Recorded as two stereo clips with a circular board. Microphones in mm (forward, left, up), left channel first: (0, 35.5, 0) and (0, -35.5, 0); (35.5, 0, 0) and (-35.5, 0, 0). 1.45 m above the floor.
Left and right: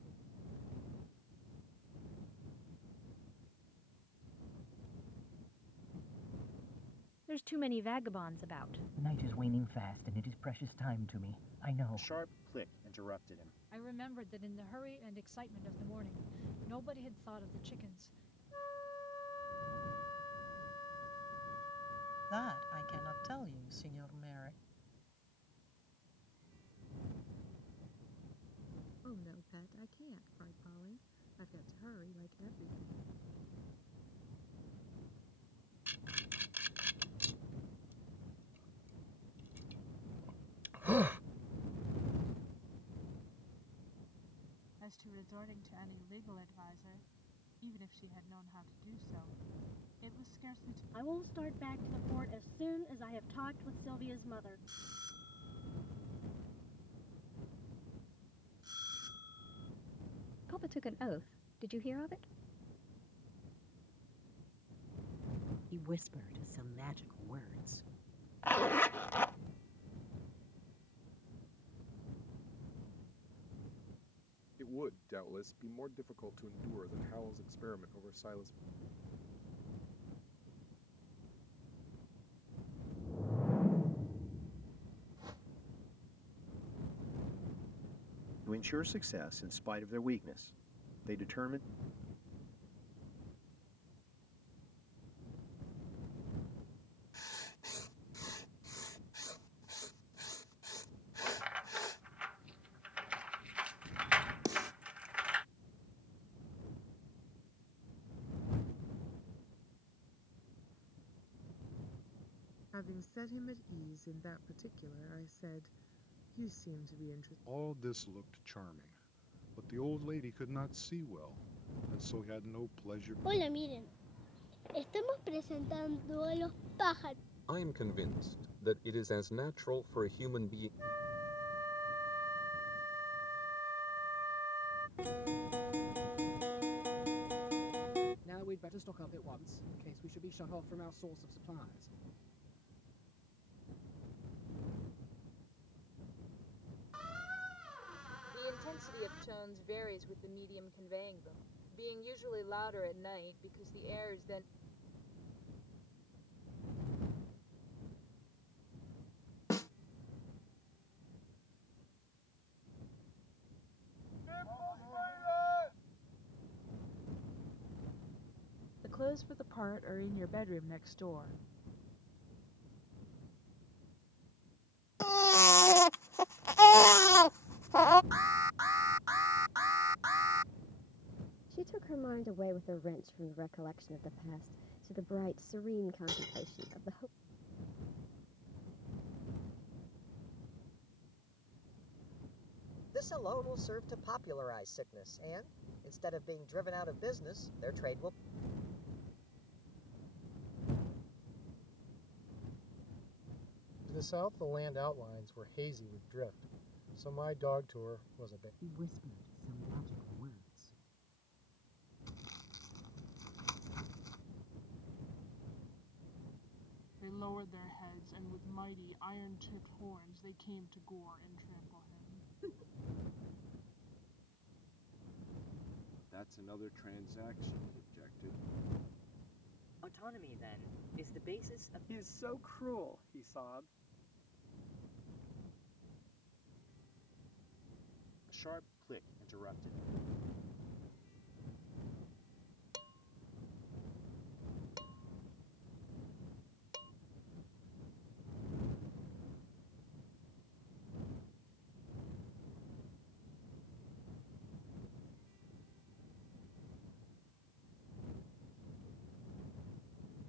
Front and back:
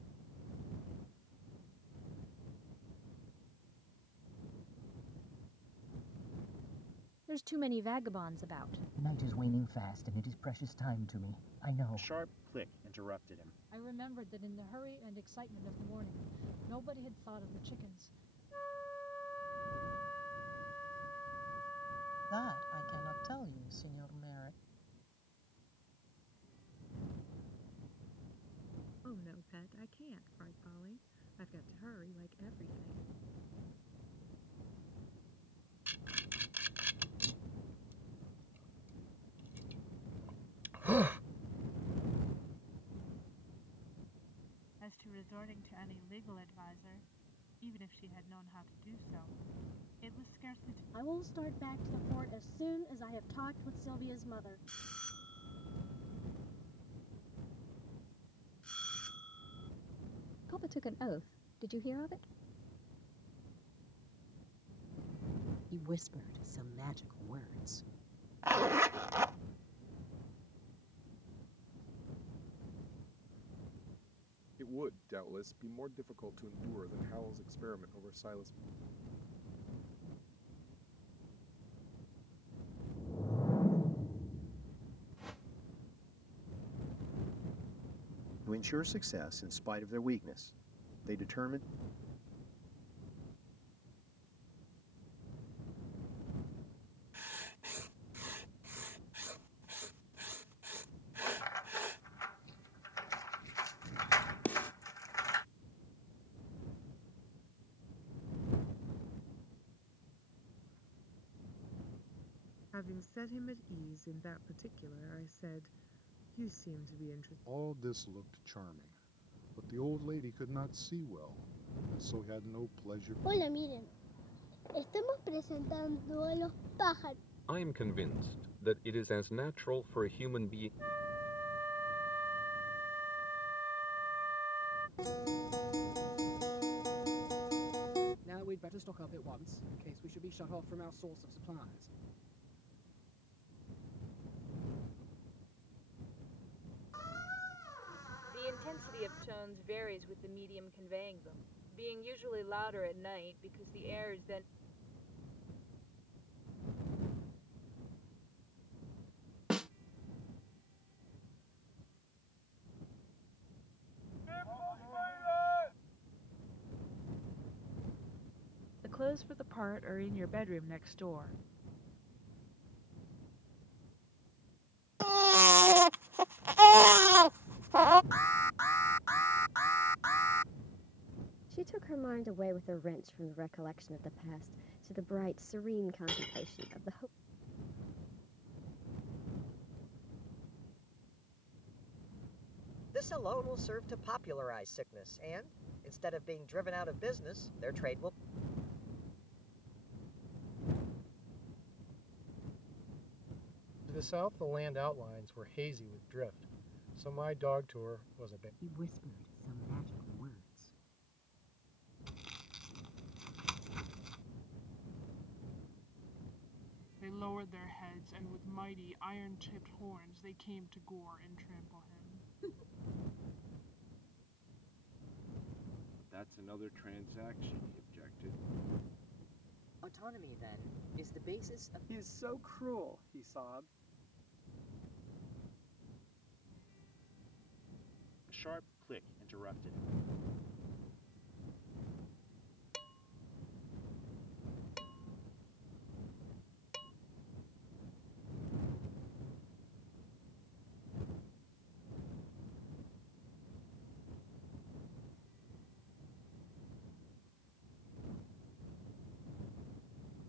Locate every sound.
7.3 s a woman speaking: 155° left
9.0 s a man speaking: 25° left
11.9 s a man speaking: 130° left
13.7 s a woman speaking: 175° left
18.5 s a flute: 70° left
22.3 s a woman speaking: straight ahead
29.0 s a woman speaking: 65° left
35.9 s breathing: 135° right
44.8 s a woman speaking: 65° right
50.9 s a woman speaking: 25° left
54.7 s a bell: 75° right
60.5 s a woman speaking: 15° left
65.7 s a woman speaking: 150° right
68.4 s a zipper: 145° left
74.6 s a man speaking: 135° left
82.7 s a whoosh: 20° left
85.2 s a whoosh: 95° right
88.5 s a man speaking: 145° right
97.1 s writing: 125° left
101.3 s keys jangling: 20° right
104.5 s a snare drum: 65° right
112.7 s a woman speaking: 50° left
117.5 s a man speaking: 170° left
123.2 s a child speaking: 5° left
127.5 s a man speaking: 65° left
130.8 s a flute: 130° right
135.0 s a guitar: 25° right
138.2 s a man speaking: 135° left
146.9 s a squeak: 15° right
148.2 s a woman speaking: 120° left
159.5 s a snare drum: 105° left
164.3 s a shout: 55° left
168.8 s a woman speaking: 105° left
175.0 s a baby crying: 130° left
178.1 s an alarm: 50° right
181.5 s a woman speaking: 85° left
186.1 s breaking glass: 75° right
192.9 s a man speaking: 75° left
203.9 s a man speaking: 105° left
208.6 s a woman speaking: 75° right
212.1 s sawing: 100° left
217.0 s a woman speaking: 95° left
222.4 s a giggle: 40° right
226.0 s a man speaking: 120° left
229.8 s a man speaking: 145° left
231.9 s a man speaking: 140° left
238.3 s a man speaking: 70° left
242.7 s dishes clattering: 85° right